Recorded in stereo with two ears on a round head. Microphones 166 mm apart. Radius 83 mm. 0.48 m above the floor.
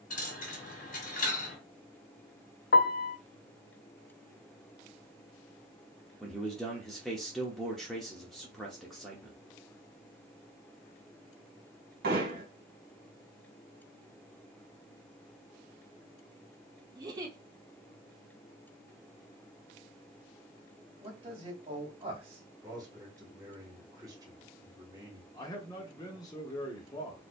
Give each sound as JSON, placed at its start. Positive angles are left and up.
{"t": 0.1, "sound": "a dropped coin", "side_deg": 45, "distance_m": 1.5}
{"t": 2.7, "sound": "a piano", "side_deg": 55, "distance_m": 0.5}
{"t": 6.2, "sound": "a man speaking", "side_deg": 0, "distance_m": 0.7}
{"t": 12.0, "sound": "hammering", "side_deg": -60, "distance_m": 2.5}
{"t": 16.9, "sound": "a giggle", "side_deg": -20, "distance_m": 1.0}
{"t": 21.0, "sound": "a man speaking", "side_deg": -30, "distance_m": 2.5}
{"t": 22.6, "sound": "a man speaking", "side_deg": -20, "distance_m": 1.5}
{"t": 25.3, "sound": "a man speaking", "side_deg": 20, "distance_m": 0.9}